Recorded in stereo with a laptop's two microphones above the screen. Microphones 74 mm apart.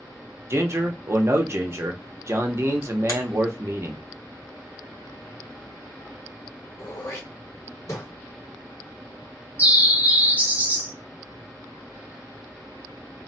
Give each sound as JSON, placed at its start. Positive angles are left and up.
{"t": 0.5, "sound": "a man speaking", "side_deg": -35, "distance_m": 0.6}
{"t": 3.1, "sound": "a finger snap", "side_deg": 60, "distance_m": 1.0}
{"t": 6.8, "sound": "throat clearing", "side_deg": 50, "distance_m": 1.5}
{"t": 9.6, "sound": "a bird", "side_deg": -20, "distance_m": 0.6}